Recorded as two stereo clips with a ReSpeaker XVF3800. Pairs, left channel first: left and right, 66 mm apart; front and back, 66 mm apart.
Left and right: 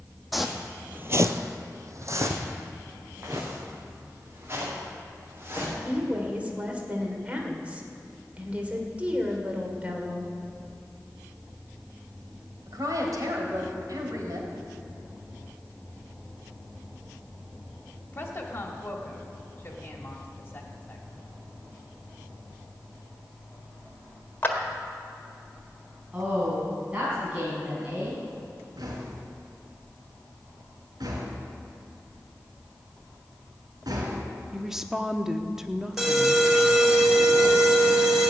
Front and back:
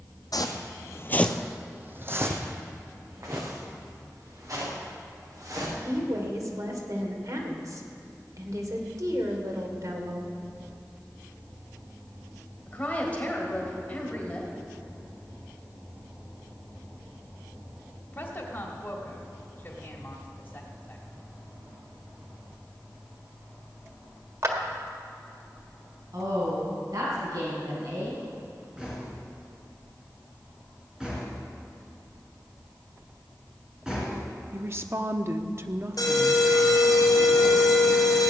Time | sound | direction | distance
0.3 | footsteps | straight ahead | 1.6 m
5.8 | a woman speaking | 155° right | 2.5 m
12.7 | a woman speaking | 70° right | 3.5 m
18.1 | a woman speaking | 45° left | 1.4 m
24.4 | a clap | 150° left | 1.6 m
26.1 | a woman speaking | 160° right | 4 m
28.8 | knocking | 100° right | 4.5 m
34.5 | a woman speaking | 165° right | 0.8 m
36.0 | an alarm | 5° right | 3.5 m